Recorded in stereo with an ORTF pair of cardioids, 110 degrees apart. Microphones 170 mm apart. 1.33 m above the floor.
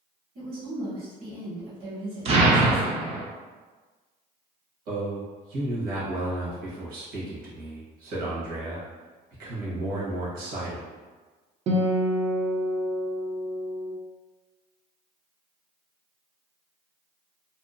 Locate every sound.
0.3 s a woman speaking: 65° right, 1.3 m
2.2 s an explosion: 40° right, 0.6 m
4.9 s a man speaking: 65° right, 1.2 m
11.7 s a guitar: 40° right, 0.6 m